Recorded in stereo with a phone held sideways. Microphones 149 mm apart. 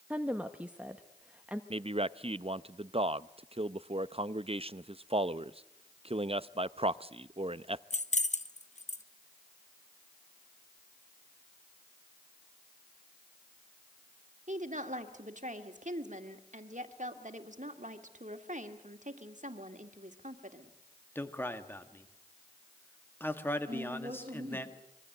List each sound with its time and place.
0.1 s a woman speaking: 10° right (ahead or behind), 0.9 m
1.7 s a man speaking: 40° right (ahead or behind), 0.5 m
7.9 s keys jangling: 50° left (ahead or behind), 0.8 m
14.5 s a woman speaking: 55° right (ahead or behind), 1.9 m
21.1 s a man speaking: 15° left (ahead or behind), 1.6 m
23.7 s a woman speaking: 35° right (ahead or behind), 4.5 m